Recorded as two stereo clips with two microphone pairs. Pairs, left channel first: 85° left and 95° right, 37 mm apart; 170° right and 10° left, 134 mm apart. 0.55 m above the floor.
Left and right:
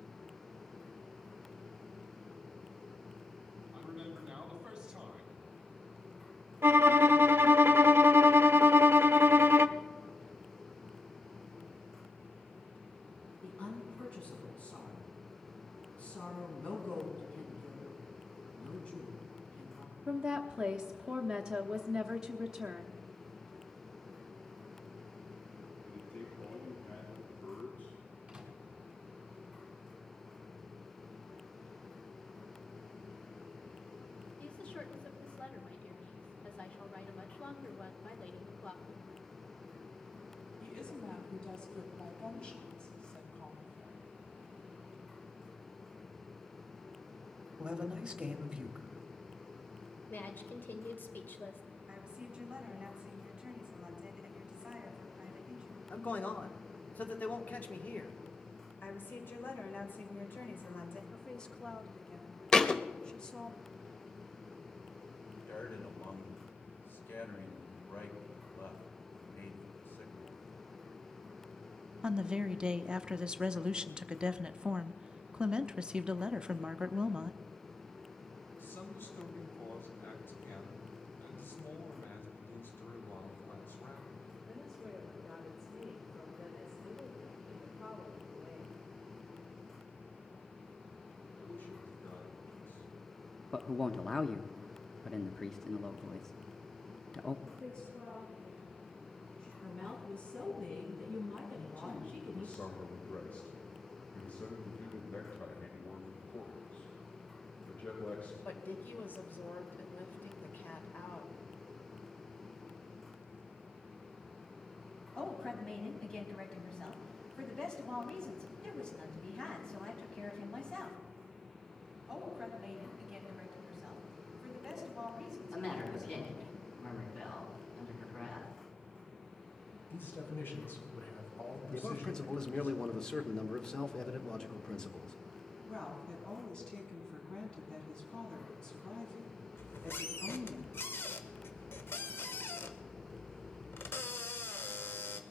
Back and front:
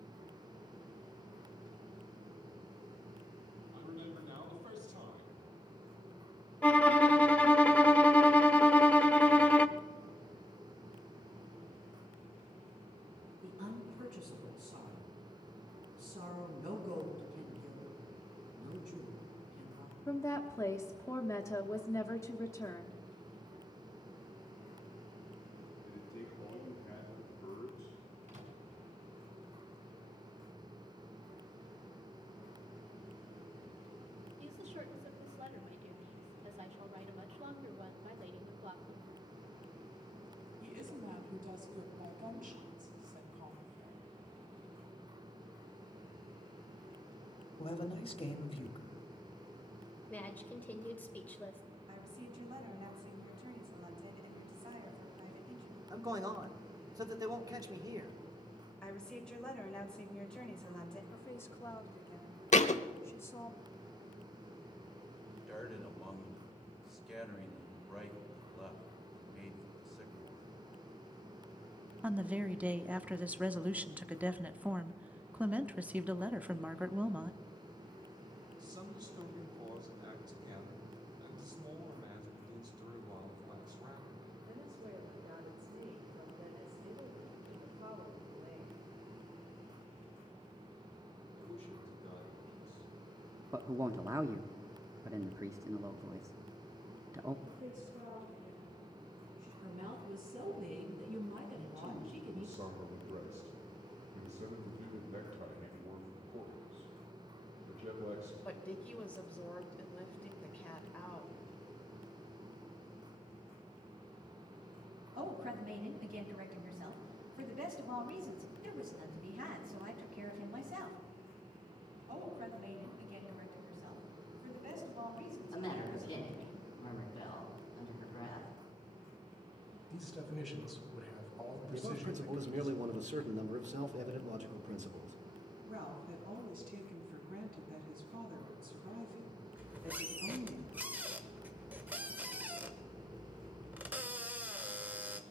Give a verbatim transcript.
From that place, poor Meta was never to return. Did they call you Pat Birds? Use the shortness of this letter, my dear niece, as I shall write a much longer one, my Lady McLaughlin. He is a man who does good by functions, said Commonfare. We'll have a nice game of euchre. Madge continued speechless. I received your letter announcing your journey to London and your desire for private leisure. I'm going on, so that they won't catch me here. I received your letter announcing your journey to London. Her face clouded again. She saw me. Darted among them, scattering them right and left, and made for the sycamore. On the very day after this resolution took a definite form, Clement received a letter from Margaret Wilmot. Some disturbing pause in Act M, and a small romantic leads to a wild wax round. Venezuela got its name from Venice, Italy, in the following way. But who won't allow you? Put in the priest in a low voice. To open. Her mouth was so big that you might have thought she could eat. Summer with rest. Instead of the vivid necktie hanging worth importance. The jet lags. But Dickie was absorbed in lifting the cat out. Oh, cried the maiden, again correcting herself. For the best of all reasons, there was none to be had, so I took care of him myself. Oh, cried the maiden, again correcting herself. For the best of all reasons. A matter of opinion, murmured Belle under her breath. These definitions would have all the precision. The principle is merely one of a certain number of self-evident logical principles. Ralph had always taken for granted that his father would survive him, that his only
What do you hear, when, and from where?
3.7 s a man speaking: 20° right, 3.5 m
6.6 s a violin: 90° right, 0.5 m
13.4 s a woman speaking: 30° left, 6 m
20.1 s a woman speaking: 135° right, 0.9 m
25.8 s a man speaking: 125° left, 5 m
28.3 s a microwave: 20° right, 3 m
34.4 s a woman speaking: 35° left, 1.7 m
40.6 s a woman speaking: 20° left, 4 m
47.6 s a man speaking: 155° right, 1.3 m
50.1 s a woman speaking: 115° left, 1.7 m
51.9 s a woman speaking: 30° right, 3.5 m
55.9 s a man speaking: 65° left, 1.3 m
58.8 s a woman speaking: 105° left, 2.5 m
61.1 s a woman speaking: 135° left, 1.1 m
62.5 s a thud: 155° left, 0.8 m
65.3 s a man speaking: 100° left, 2 m
72.0 s a woman speaking: 55° right, 0.6 m
78.6 s a man speaking: 70° left, 3 m
84.5 s a woman speaking: straight ahead, 1.9 m
91.3 s a man speaking: 50° left, 6.5 m
93.5 s a man speaking: 25° left, 0.6 m
97.5 s a woman speaking: 20° left, 8.5 m
99.6 s a woman speaking: 30° left, 6.5 m
101.6 s a man speaking: 40° left, 2.5 m
108.5 s a woman speaking: 110° left, 2 m
115.2 s a woman speaking: 15° left, 3.5 m
122.1 s a woman speaking: 10° right, 3.5 m
125.5 s a woman speaking: 135° left, 5.5 m
129.9 s a man speaking: 100° left, 4 m
131.7 s a man speaking: 20° left, 1.2 m
135.7 s a woman speaking: 15° left, 5 m
139.6 s a squeak: 90° left, 1.0 m